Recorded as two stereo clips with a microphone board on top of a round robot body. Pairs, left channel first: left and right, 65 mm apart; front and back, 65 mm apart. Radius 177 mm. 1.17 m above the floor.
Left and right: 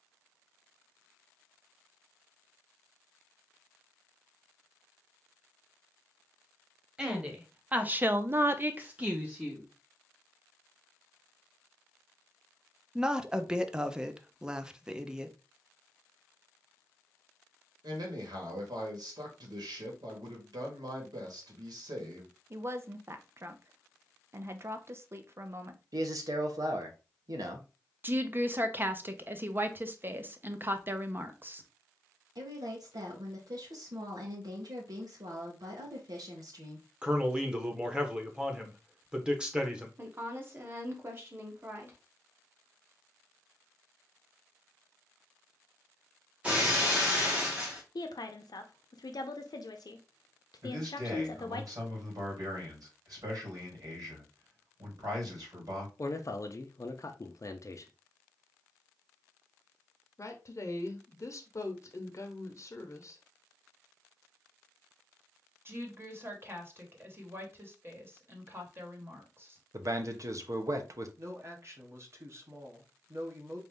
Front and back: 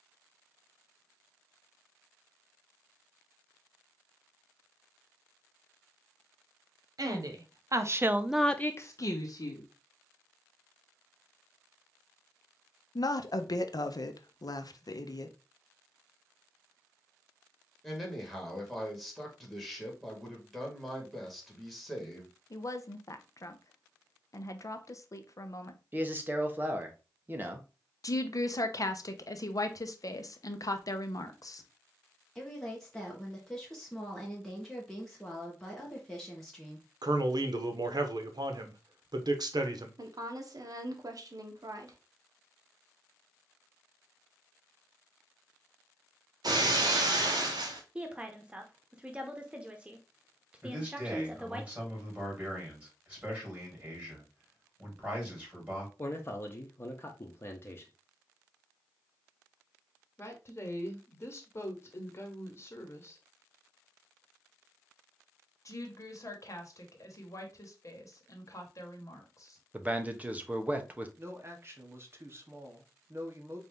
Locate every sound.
7.0 s a woman speaking: 165° right, 1.3 m; by 9.7 s 10° right, 1.2 m
12.9 s a woman speaking: 15° right, 0.7 m
17.8 s a man speaking: 90° right, 1.8 m
22.5 s a woman speaking: 40° right, 0.7 m
25.9 s a man speaking: 115° right, 1.0 m
28.0 s a woman speaking: 30° right, 0.8 m
32.4 s a woman speaking: 85° right, 1.1 m
37.0 s a man speaking: 165° right, 0.9 m
40.0 s a woman speaking: 150° right, 0.9 m
46.4 s breaking glass: 165° right, 0.6 m
48.0 s a woman speaking: 105° left, 0.6 m
50.6 s a man speaking: 110° right, 3 m
56.0 s a man speaking: 50° left, 0.6 m
60.2 s a woman speaking: 50° left, 0.9 m
65.7 s a woman speaking: 40° right, 1.4 m
69.7 s a man speaking: 115° right, 0.9 m
71.2 s a man speaking: 130° right, 1.3 m